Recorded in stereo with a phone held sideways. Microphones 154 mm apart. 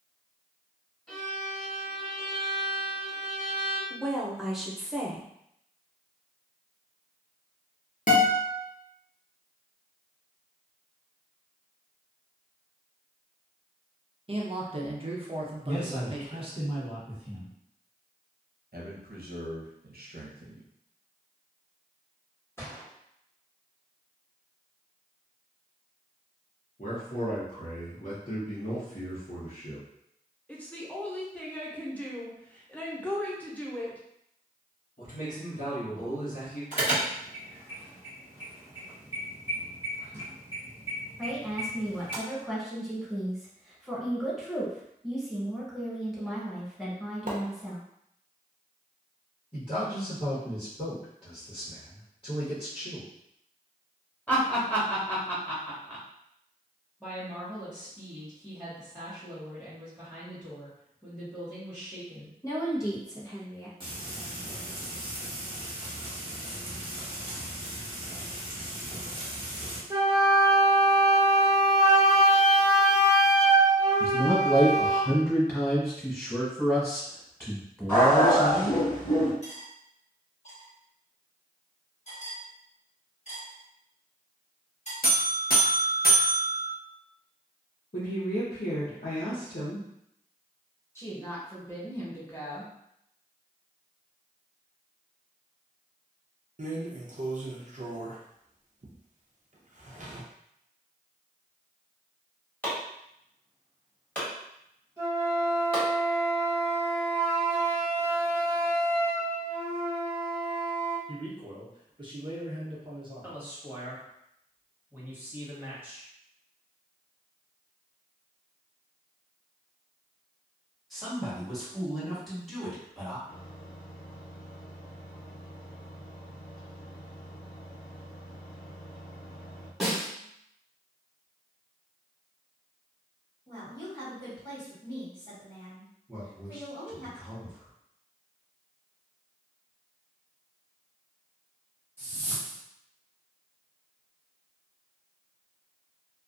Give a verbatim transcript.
Well, I should say. He unlocked it and drew forth Yes, I will abundantly. trust in my walk with him. Heaven preserve and strengthen you. Wherefore I pray, let there be no fear for the ship. It's the only thing I can do, and I'm going to do it. What makes him valuable is that he... Pray ask me whatever questions you please, for in good truth, you see more clearly into my life than I do myself. He dodges about in his boat, does this man, till he gets chilled. By a marvel of speed, he had the sash lowered and was behind the door when the building was shaken. No, indeed, said Henriette. Is not life a hundred times too short for us to bore ourselves? When he reappeared, I asked him. She had not forbidden him to go. And closing the drawer. He recoiled, but she laid her hand upon his arm. Hello, Squire. When you see the match. Somebody was fool enough to do it, but I... Well, you have a good place with me, said the man. What was to only have... become of her?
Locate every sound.
1.1 s a violin: 5° left (ahead or behind), 1.7 m
3.9 s a woman speaking: centre (ahead or behind), 0.6 m
8.1 s a guitar: 60° left (ahead or behind), 0.9 m
14.3 s a woman speaking: 40° right (ahead or behind), 0.6 m
15.7 s a man speaking: 15° left (ahead or behind), 1.5 m
18.7 s a man speaking: 80° right, 0.7 m
22.6 s a gunshot: 15° left (ahead or behind), 1.3 m
26.8 s a man speaking: 55° left (ahead or behind), 0.9 m
30.5 s a woman speaking: 10° left (ahead or behind), 0.6 m
35.0 s a man speaking: 60° left (ahead or behind), 1.2 m
36.7 s an alarm: 35° left (ahead or behind), 1.3 m
41.2 s a woman speaking: centre (ahead or behind), 0.9 m
47.3 s a splash: 60° right (ahead or behind), 0.7 m
49.5 s a man speaking: 30° left (ahead or behind), 1.2 m
54.3 s laughter: 10° left (ahead or behind), 0.9 m
57.0 s a woman speaking: 5° right (ahead or behind), 1.0 m
62.4 s a woman speaking: 20° left (ahead or behind), 0.9 m
63.8 s frying: 35° right (ahead or behind), 0.9 m
69.9 s a flute: 20° right (ahead or behind), 0.5 m
74.0 s a man speaking: 5° left (ahead or behind), 0.9 m
77.9 s a dog barking: 15° left (ahead or behind), 1.7 m
79.4 s cutlery clinking: 50° left (ahead or behind), 1.2 m
85.0 s a buzzer: 75° left (ahead or behind), 0.9 m
87.9 s a woman speaking: 80° left, 0.8 m
91.0 s a woman speaking: 15° left (ahead or behind), 0.9 m
96.6 s a drawer: 55° right (ahead or behind), 0.5 m
102.6 s chopping: 10° left (ahead or behind), 1.6 m
105.0 s a flute: 25° right (ahead or behind), 1.1 m
111.1 s a man speaking: 30° right (ahead or behind), 0.9 m
113.2 s a man speaking: 15° right (ahead or behind), 1.3 m
120.9 s a man speaking: centre (ahead or behind), 1.4 m
123.3 s a microwave: 70° left (ahead or behind), 0.6 m
129.8 s a snare drum: centre (ahead or behind), 1.0 m
133.5 s a woman speaking: 20° left (ahead or behind), 1.4 m
136.1 s a man speaking: 10° right (ahead or behind), 1.0 m
142.0 s a whoosh: 10° right (ahead or behind), 1.3 m